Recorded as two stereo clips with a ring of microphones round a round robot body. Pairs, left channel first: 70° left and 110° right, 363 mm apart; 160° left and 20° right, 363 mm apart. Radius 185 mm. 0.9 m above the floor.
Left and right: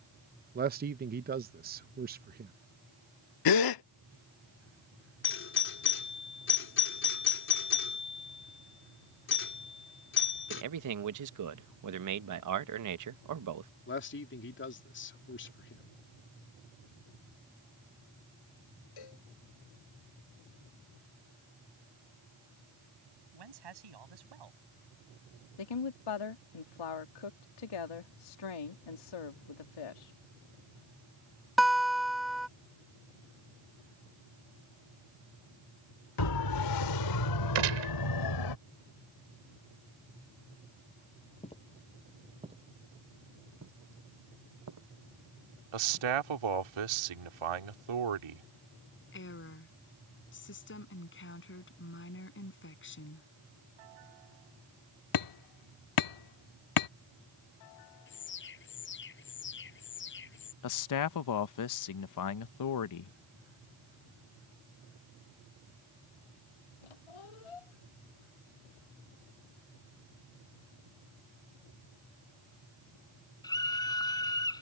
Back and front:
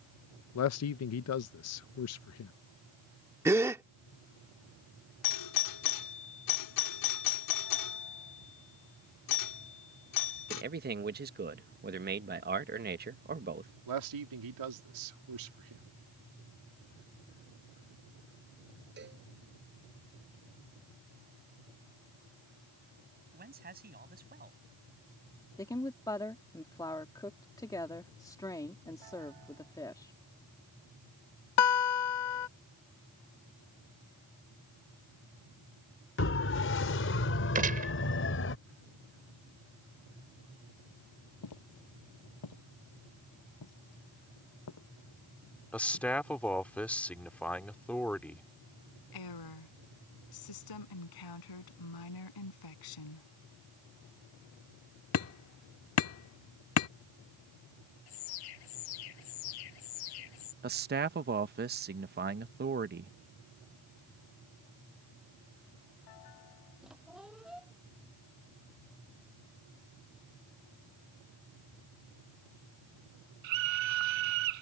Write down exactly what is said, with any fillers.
Last evening he does this. Worse for him. Everything which is good, whether made by art or nature, or both. Last evening he does this. Worse for him. Whence has he all this wealth? Thickened with butter and flour cooked together, strained and served with the fish. A staff of office signifying authority. Error. System encountered minor infection. A staff of office signifying authority.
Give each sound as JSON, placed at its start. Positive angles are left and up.
{"t": 0.6, "sound": "a man speaking", "azimuth_deg": -170}
{"t": 3.5, "sound": "a gasp", "azimuth_deg": 60}
{"t": 5.2, "sound": "a doorbell", "azimuth_deg": 125}
{"t": 10.5, "sound": "a man speaking", "azimuth_deg": -85}
{"t": 13.9, "sound": "a man speaking", "azimuth_deg": 10}
{"t": 19.0, "sound": "a cowbell", "azimuth_deg": 40}
{"t": 23.3, "sound": "a man speaking", "azimuth_deg": -90}
{"t": 25.6, "sound": "a woman speaking", "azimuth_deg": 80}
{"t": 31.6, "sound": "a guitar", "azimuth_deg": 155}
{"t": 36.2, "sound": "a siren", "azimuth_deg": 100}
{"t": 37.5, "sound": "a gunshot", "azimuth_deg": -90}
{"t": 41.4, "sound": "footsteps", "azimuth_deg": 135}
{"t": 45.7, "sound": "a man speaking", "azimuth_deg": -115}
{"t": 49.1, "sound": "a woman speaking", "azimuth_deg": 125}
{"t": 55.1, "sound": "hammering", "azimuth_deg": 105}
{"t": 58.1, "sound": "an alarm", "azimuth_deg": 130}
{"t": 60.6, "sound": "a man speaking", "azimuth_deg": 40}
{"t": 66.8, "sound": "a squeak", "azimuth_deg": 65}
{"t": 73.4, "sound": "a scream", "azimuth_deg": -10}